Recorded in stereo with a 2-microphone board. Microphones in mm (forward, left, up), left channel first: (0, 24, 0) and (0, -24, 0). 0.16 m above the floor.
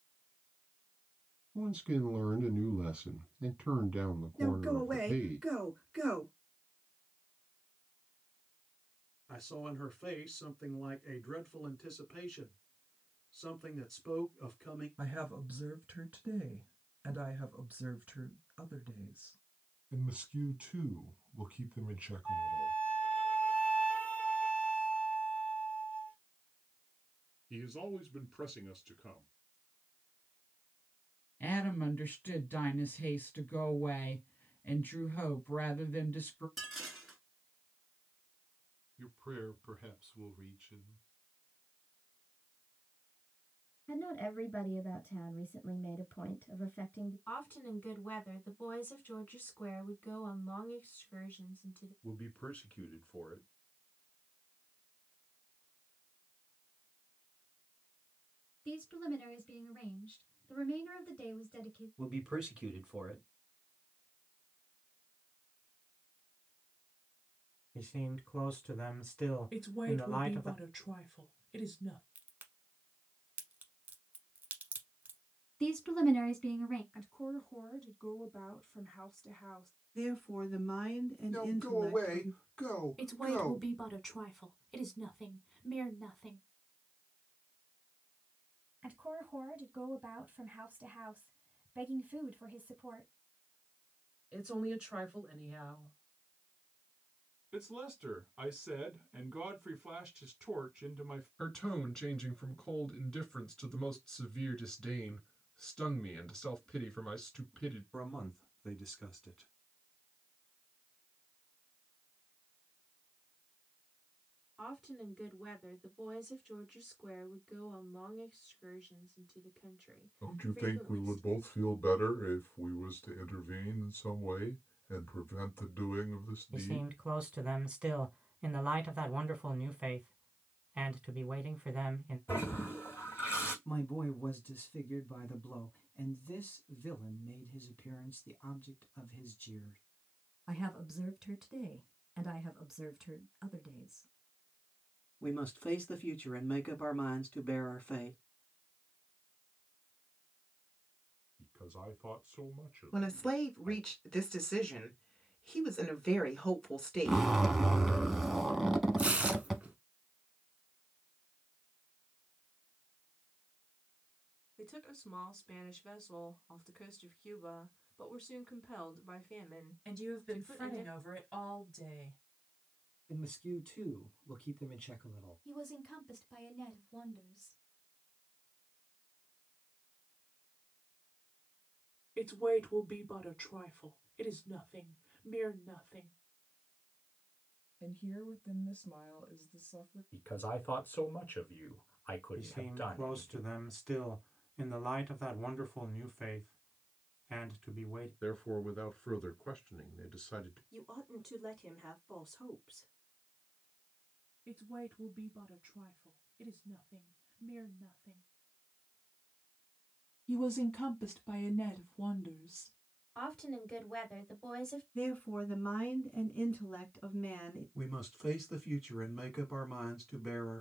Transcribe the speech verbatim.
Måneskin learned a new lesson and turned down the corner no, go of away. the page. Go, go. I saw in her face something like a dreadful anticipation, something that spoke of coming. I have observed her today, and I have observed her other days. And Maskew, too, will keep them in check a little. He has always been pressing us to come. Adam understood Dinah's haste to go away and drew hope rather than discouragement. Your prayer perhaps will reach him. Had not everybody about town recently made a point of affecting... Often in good weather, the boys of Georgia Square would go on long excursions into the... Will be persecuted for it. These preliminaries being arranged, the remainder of the day was dedicated... Will be persecuted for it. He seemed close to them still. Its weight in the light will be of but a trifle. It is nothing. These preliminaries being arranged, and Korihor did go about from house to house. Therefore, the mind and no, intellect... No, go away! Go! Its weight go. will be but a trifle. It is nothing. Mere nothing. And Korihor did go about from house to house, begging food for his support. It's only a trifle anyhow. It's Lester, I said, and Godfrey flashed his torch into my... Her tone, changing from cold indifference to the most severe disdain, stung me into self-pity for my stupidity. For a month they discussed it. Often in good weather, the boys of Georgia Square would go on long excursions into the country. Don't you think we would both feel better if we was to intervene in some way and prevent the doing of this deed? He seemed close to them still, in the light of that wonderful new faith, and to be waiting for them in... My boy was disfigured by the blow, and this villain made his appearance the object of his jeers. I have observed her today, and I have observed her other days. We must face the future and make up our minds to bear our fate. Because I thought so much of it. When a slave reached this decision, he was in a very hopeful state. They took a small Spanish vessel off the coast of Cuba, but were soon compelled by famine. And you have been fretting over it all day. And Maskew, too, will keep them in check a little. He was encompassed by a net of wonders. Its weight will be but a trifle. It is nothing, mere nothing. And here within the smile is the suffer... Because I thought so much of you, I couldn't have done anything. He seemed close to them still, in the light of that wonderful new faith, and to be waiting. Therefore, without further questioning, they decided to... You oughtn't to let him have false hopes. Its weight will be but a trifle. It is nothing, mere nothing. He was encompassed by a net of wonders. Often in good weather, the boys of... Therefore, the mind and intellect of man... We must face the future and make up our minds to bear our...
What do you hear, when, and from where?
1.6 s a man speaking: 25° right (ahead or behind), 1.2 m
4.4 s a man speaking: 5° left (ahead or behind), 2.0 m
9.3 s a man speaking: 5° left (ahead or behind), 2 m
15.0 s a woman speaking: 30° right (ahead or behind), 2 m
19.9 s a man speaking: 25° right (ahead or behind), 1.2 m
22.2 s a flute: 30° left (ahead or behind), 0.5 m
27.5 s a man speaking: 5° right (ahead or behind), 2 m
31.4 s a woman speaking: 35° left (ahead or behind), 2.5 m
36.6 s dishes clattering: centre (ahead or behind), 1.4 m
39.0 s a man speaking: 15° right (ahead or behind), 1.3 m
43.9 s a woman speaking: 40° left (ahead or behind), 2.5 m
47.3 s a woman speaking: 35° left (ahead or behind), 1.9 m
52.0 s a man speaking: 30° left (ahead or behind), 1.5 m
58.6 s a woman speaking: 25° left (ahead or behind), 2 m
62.0 s a man speaking: 10° right (ahead or behind), 1.6 m
67.8 s a man speaking: 25° left (ahead or behind), 1.5 m
69.5 s a woman speaking: centre (ahead or behind), 2 m
72.2 s a crack: 30° right (ahead or behind), 0.9 m
75.6 s a woman speaking: 15° left (ahead or behind), 1.2 m
76.9 s a woman speaking: 10° left (ahead or behind), 1.4 m
80.0 s a woman speaking: 5° right (ahead or behind), 1.9 m
81.3 s a man speaking: 15° left (ahead or behind), 1.7 m
83.0 s a woman speaking: 5° left (ahead or behind), 1.2 m
88.8 s a woman speaking: 25° right (ahead or behind), 1.2 m
94.3 s a woman speaking: 15° right (ahead or behind), 2 m
97.5 s a man speaking: 10° right (ahead or behind), 1.2 m
101.4 s a man speaking: 10° left (ahead or behind), 2.5 m
107.9 s a man speaking: 5° left (ahead or behind), 1.7 m
114.6 s a woman speaking: 5° right (ahead or behind), 1.9 m
120.2 s a man speaking: 35° left (ahead or behind), 1.3 m
126.5 s a man speaking: 20° right (ahead or behind), 1.0 m
132.3 s a toilet flushing: 45° left (ahead or behind), 1.9 m
133.7 s a man speaking: 30° left (ahead or behind), 1.8 m
140.5 s a woman speaking: 5° right (ahead or behind), 1.3 m
145.2 s a man speaking: 30° left (ahead or behind), 1.2 m
151.4 s a man speaking: 20° right (ahead or behind), 1.0 m
152.9 s a woman speaking: 15° left (ahead or behind), 1.5 m
157.1 s a zipper: centre (ahead or behind), 0.6 m
159.0 s tearing paper: 25° right (ahead or behind), 0.7 m
164.6 s a woman speaking: 15° left (ahead or behind), 1.3 m
169.8 s a woman speaking: 5° left (ahead or behind), 2.5 m
173.1 s a man speaking: 15° left (ahead or behind), 1.7 m
175.4 s a woman speaking: 5° left (ahead or behind), 2.0 m
182.2 s a woman speaking: 25° left (ahead or behind), 1.7 m
187.8 s a woman speaking: 20° left (ahead or behind), 1.7 m
190.1 s a man speaking: 40° left (ahead or behind), 1.3 m
192.4 s a man speaking: 5° left (ahead or behind), 1.6 m
198.2 s a man speaking: 15° left (ahead or behind), 2.5 m
200.7 s a woman speaking: 5° left (ahead or behind), 1.6 m
204.5 s a woman speaking: 25° right (ahead or behind), 2 m
210.3 s a woman speaking: 20° left (ahead or behind), 1.2 m
213.2 s a woman speaking: 5° left (ahead or behind), 2 m
214.9 s a woman speaking: 30° left (ahead or behind), 1.8 m
217.8 s a man speaking: centre (ahead or behind), 1.4 m